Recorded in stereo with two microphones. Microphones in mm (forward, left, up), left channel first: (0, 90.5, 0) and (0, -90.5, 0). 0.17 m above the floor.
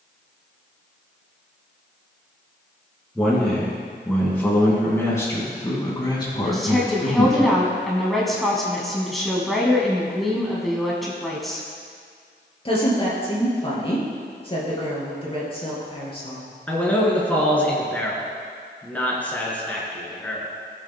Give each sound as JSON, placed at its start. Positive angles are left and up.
{"t": 3.1, "sound": "a man speaking", "side_deg": 0, "distance_m": 2.0}
{"t": 6.5, "sound": "a woman speaking", "side_deg": 0, "distance_m": 1.2}
{"t": 12.7, "sound": "a woman speaking", "side_deg": 30, "distance_m": 3.0}
{"t": 16.7, "sound": "a man speaking", "side_deg": 10, "distance_m": 2.0}